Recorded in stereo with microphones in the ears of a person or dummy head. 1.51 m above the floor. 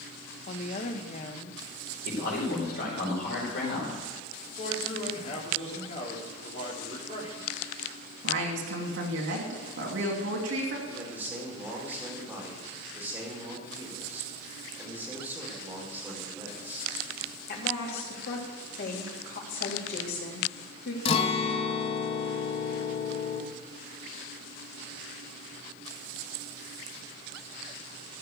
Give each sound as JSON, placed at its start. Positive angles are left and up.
{"t": 0.5, "sound": "a woman speaking", "side_deg": 45, "distance_m": 1.4}
{"t": 2.0, "sound": "a man speaking", "side_deg": 70, "distance_m": 5.0}
{"t": 4.6, "sound": "a man speaking", "side_deg": 40, "distance_m": 3.5}
{"t": 8.2, "sound": "a woman speaking", "side_deg": -70, "distance_m": 2.5}
{"t": 10.9, "sound": "a man speaking", "side_deg": -10, "distance_m": 5.0}
{"t": 17.5, "sound": "a woman speaking", "side_deg": 60, "distance_m": 3.0}
{"t": 21.1, "sound": "a guitar", "side_deg": 35, "distance_m": 1.7}